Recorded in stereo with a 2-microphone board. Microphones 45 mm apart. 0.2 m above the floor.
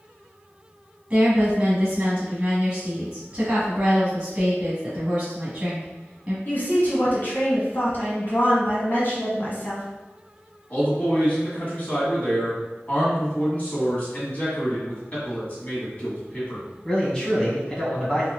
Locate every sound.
1.1 s a woman speaking: 20° right (ahead or behind), 1.2 m
6.5 s a woman speaking: 45° left (ahead or behind), 1.6 m
10.7 s a man speaking: 35° left (ahead or behind), 1.5 m
16.9 s a man speaking: 15° left (ahead or behind), 1.9 m